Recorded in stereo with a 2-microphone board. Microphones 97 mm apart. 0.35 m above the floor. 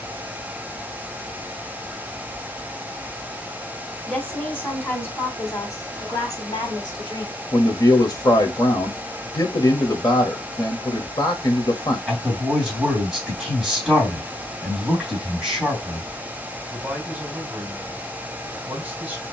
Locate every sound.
4.1 s a woman speaking: 15° left (ahead or behind), 2.5 m; by 7.3 s 55° left (ahead or behind), 2.0 m
7.5 s a man speaking: 45° left (ahead or behind), 1.1 m
12.1 s a man speaking: 5° right (ahead or behind), 3 m
16.7 s a man speaking: 20° right (ahead or behind), 2.5 m